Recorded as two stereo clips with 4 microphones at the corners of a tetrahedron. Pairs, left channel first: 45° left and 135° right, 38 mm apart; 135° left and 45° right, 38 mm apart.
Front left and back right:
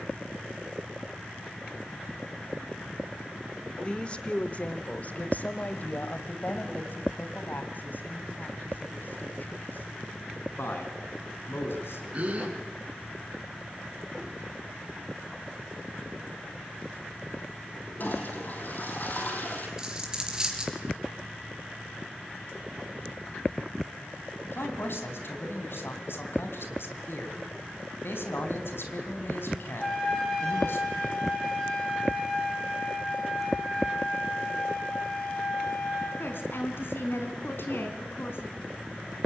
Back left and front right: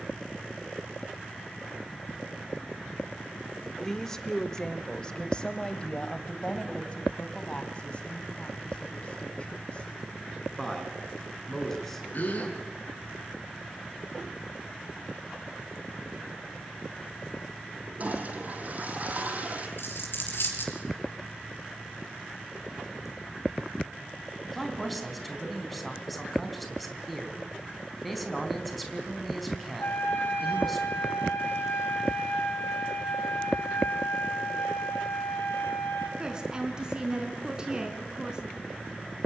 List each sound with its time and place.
3.8 s a woman speaking: 65° left, 1.3 m; by 9.9 s 80° left, 4.5 m
10.6 s a man speaking: 55° left, 4 m
12.1 s a gasp: 170° left, 3.5 m
18.0 s a toilet flushing: straight ahead, 4 m
19.8 s a dropped coin: 155° left, 4 m
24.4 s a man speaking: 45° left, 4 m
29.8 s a trumpet: 120° left, 7 m
36.2 s a woman speaking: 25° left, 4 m